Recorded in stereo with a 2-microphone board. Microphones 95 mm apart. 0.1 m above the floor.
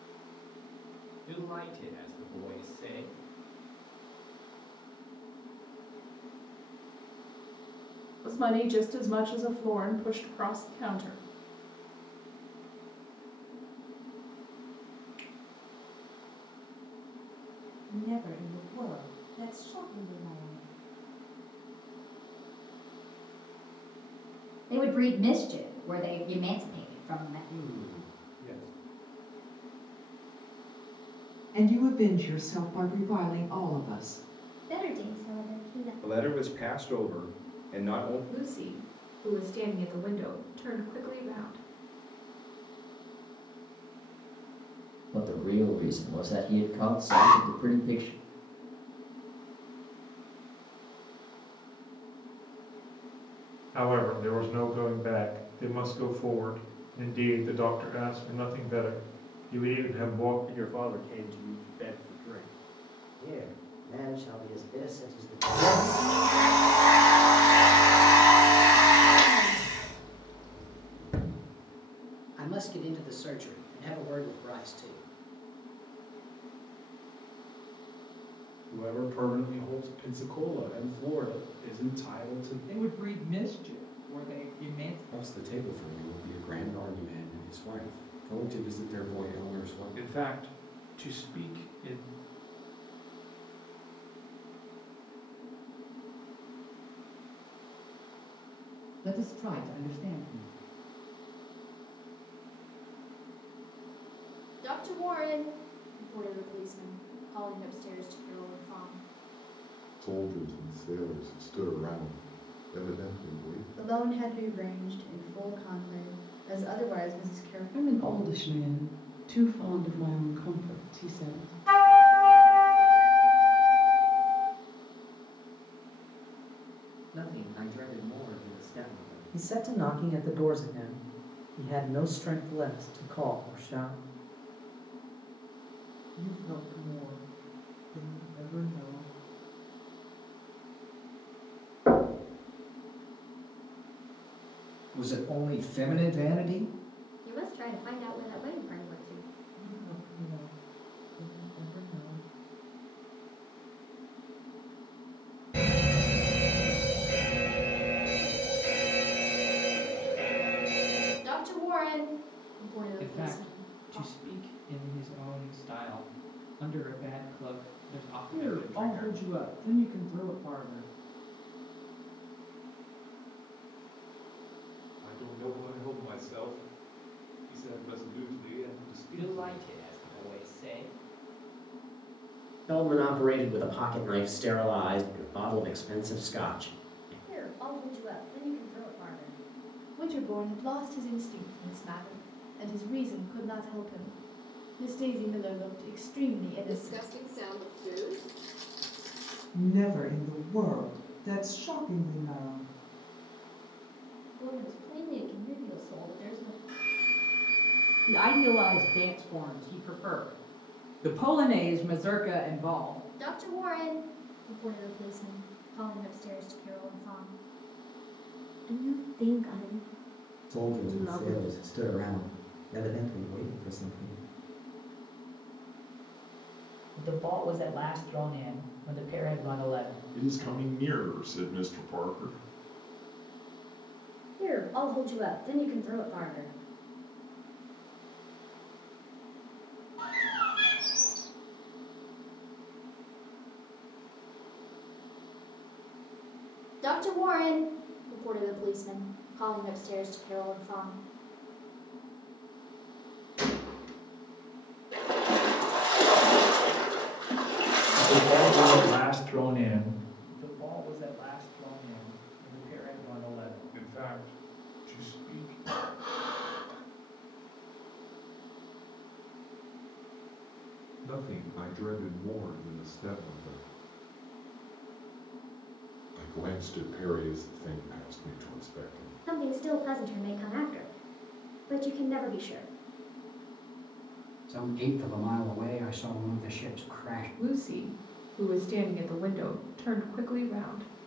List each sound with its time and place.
1.3 s a man speaking: 15° left (ahead or behind), 1.2 m
8.2 s a woman speaking: 15° left (ahead or behind), 1.1 m
15.2 s a finger snap: 15° right (ahead or behind), 1.4 m
17.9 s a woman speaking: 35° right (ahead or behind), 1.6 m
24.7 s a woman speaking: 30° right (ahead or behind), 1.2 m
27.5 s a man speaking: centre (ahead or behind), 1.4 m
31.5 s a woman speaking: 30° left (ahead or behind), 1.5 m
34.7 s a woman speaking: 25° right (ahead or behind), 1.8 m
36.0 s a man speaking: 5° right (ahead or behind), 1.2 m
38.3 s a woman speaking: 20° right (ahead or behind), 1.6 m
45.1 s a man speaking: 50° right (ahead or behind), 1.8 m
47.1 s an alarm: 30° left (ahead or behind), 0.9 m
53.7 s a man speaking: 15° left (ahead or behind), 1.2 m
60.5 s a man speaking: 15° right (ahead or behind), 1.1 m
63.2 s a man speaking: centre (ahead or behind), 1.7 m
65.4 s a blender: 35° left (ahead or behind), 1.2 m
72.4 s a man speaking: 5° left (ahead or behind), 1.1 m
78.7 s a man speaking: 20° left (ahead or behind), 1.2 m
82.7 s a woman speaking: 20° right (ahead or behind), 1.9 m
85.1 s a man speaking: 10° left (ahead or behind), 1.3 m
90.0 s a man speaking: 20° left (ahead or behind), 1.1 m
99.0 s a man speaking: 20° right (ahead or behind), 2.0 m
104.6 s a woman speaking: 15° right (ahead or behind), 1.4 m
110.0 s a man speaking: 15° left (ahead or behind), 1.2 m
113.8 s a woman speaking: centre (ahead or behind), 1.4 m
117.7 s a woman speaking: 15° right (ahead or behind), 1.3 m
121.7 s a flute: 10° left (ahead or behind), 0.7 m
127.1 s a man speaking: 25° right (ahead or behind), 1.2 m
129.3 s a man speaking: 15° right (ahead or behind), 1.1 m
136.2 s a woman speaking: centre (ahead or behind), 1.6 m
141.9 s knocking: 30° right (ahead or behind), 1.2 m
144.9 s a man speaking: centre (ahead or behind), 1.1 m
147.2 s a woman speaking: 20° left (ahead or behind), 1.1 m
149.6 s a woman speaking: 5° left (ahead or behind), 2.0 m
155.5 s an alarm: 20° left (ahead or behind), 1.3 m
161.2 s a woman speaking: 15° right (ahead or behind), 1.6 m
163.0 s a man speaking: 5° left (ahead or behind), 1.7 m
168.3 s a woman speaking: 30° right (ahead or behind), 1.9 m
175.0 s a man speaking: 30° right (ahead or behind), 1.7 m
179.2 s a man speaking: 5° left (ahead or behind), 1.7 m
182.7 s a man speaking: 5° right (ahead or behind), 1.3 m
187.2 s a woman speaking: 15° right (ahead or behind), 1.6 m
190.0 s a woman speaking: 5° left (ahead or behind), 1.8 m
196.7 s crumpling: 35° right (ahead or behind), 0.9 m
199.5 s a woman speaking: 30° left (ahead or behind), 2.0 m
204.4 s a woman speaking: 5° right (ahead or behind), 1.8 m
206.7 s a flute: 15° left (ahead or behind), 0.8 m
208.1 s a woman speaking: 10° right (ahead or behind), 1.1 m
213.2 s a woman speaking: centre (ahead or behind), 1.8 m
218.7 s a woman speaking: 15° right (ahead or behind), 1.1 m
220.5 s a man speaking: 25° left (ahead or behind), 1.9 m
227.0 s a man speaking: 50° right (ahead or behind), 1.6 m
230.1 s a man speaking: 20° right (ahead or behind), 1.5 m
234.4 s a woman speaking: 25° right (ahead or behind), 1.4 m
240.0 s a bird: 65° left (ahead or behind), 0.8 m
246.8 s a woman speaking: 25° right (ahead or behind), 1.5 m
253.4 s a gunshot: 20° right (ahead or behind), 1.3 m
254.9 s a splash: 50° right (ahead or behind), 1.6 m
258.0 s a man speaking: centre (ahead or behind), 1.3 m
260.3 s a man speaking: 35° right (ahead or behind), 1.7 m
263.7 s a man speaking: 30° left (ahead or behind), 1.2 m
265.6 s breathing: 45° right (ahead or behind), 1.5 m
271.0 s a man speaking: 40° left (ahead or behind), 1.4 m
276.1 s a man speaking: 15° left (ahead or behind), 1.1 m
279.3 s a woman speaking: 10° left (ahead or behind), 1.1 m
284.5 s a man speaking: 10° right (ahead or behind), 1.7 m
287.4 s a woman speaking: 25° right (ahead or behind), 1.2 m